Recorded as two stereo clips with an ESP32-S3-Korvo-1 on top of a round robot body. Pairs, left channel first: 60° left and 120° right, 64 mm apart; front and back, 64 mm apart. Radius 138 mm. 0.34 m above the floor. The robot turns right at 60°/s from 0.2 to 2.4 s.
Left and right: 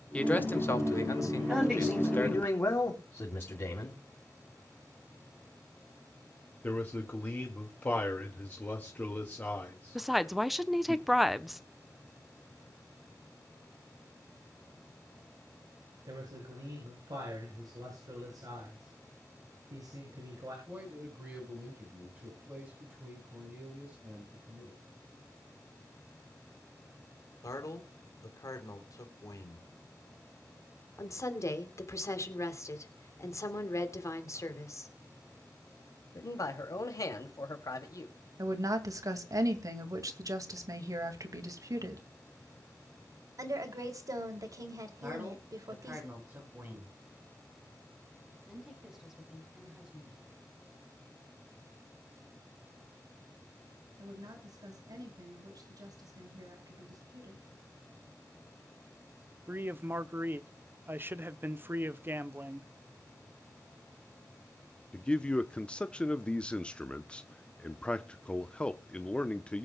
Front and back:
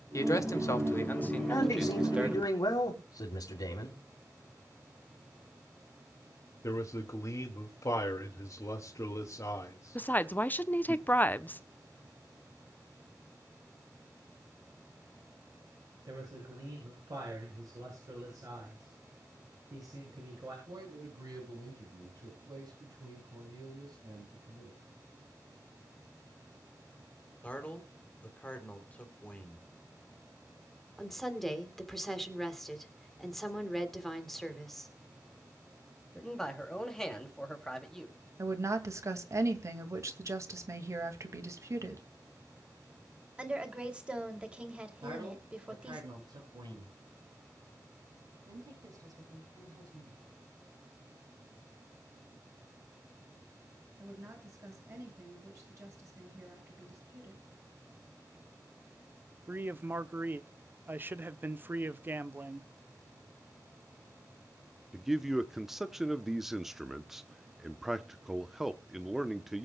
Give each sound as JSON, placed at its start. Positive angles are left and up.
{"t": 0.1, "sound": "a man speaking", "azimuth_deg": -5, "distance_m": 2.0}
{"t": 1.5, "sound": "a man speaking", "azimuth_deg": -45, "distance_m": 3.0}
{"t": 6.6, "sound": "a man speaking", "azimuth_deg": 10, "distance_m": 1.8}
{"t": 9.9, "sound": "a woman speaking", "azimuth_deg": -35, "distance_m": 1.0}
{"t": 16.1, "sound": "a man speaking", "azimuth_deg": -145, "distance_m": 6.5}
{"t": 20.7, "sound": "a man speaking", "azimuth_deg": -165, "distance_m": 6.0}
{"t": 27.4, "sound": "a man speaking", "azimuth_deg": 65, "distance_m": 2.5}
{"t": 31.0, "sound": "a woman speaking", "azimuth_deg": 85, "distance_m": 2.5}
{"t": 36.1, "sound": "a man speaking", "azimuth_deg": 80, "distance_m": 2.5}
{"t": 38.4, "sound": "a woman speaking", "azimuth_deg": -140, "distance_m": 2.5}
{"t": 43.4, "sound": "a woman speaking", "azimuth_deg": -110, "distance_m": 2.5}
{"t": 45.0, "sound": "a man speaking", "azimuth_deg": -170, "distance_m": 6.5}
{"t": 48.5, "sound": "a woman speaking", "azimuth_deg": 160, "distance_m": 5.0}
{"t": 54.0, "sound": "a woman speaking", "azimuth_deg": -135, "distance_m": 6.0}
{"t": 59.5, "sound": "a man speaking", "azimuth_deg": -145, "distance_m": 0.9}
{"t": 64.9, "sound": "a man speaking", "azimuth_deg": 105, "distance_m": 1.0}